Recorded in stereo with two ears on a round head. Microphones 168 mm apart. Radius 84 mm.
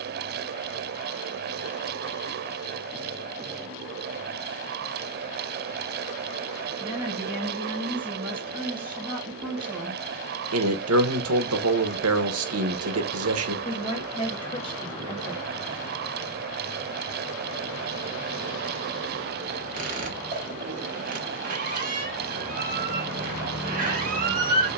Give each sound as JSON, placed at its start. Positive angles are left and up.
{"t": 6.8, "sound": "a woman speaking", "side_deg": -10, "distance_m": 3.0}
{"t": 10.5, "sound": "a man speaking", "side_deg": -85, "distance_m": 0.9}
{"t": 13.7, "sound": "a woman speaking", "side_deg": 25, "distance_m": 1.1}
{"t": 19.7, "sound": "a squeak", "side_deg": -45, "distance_m": 1.1}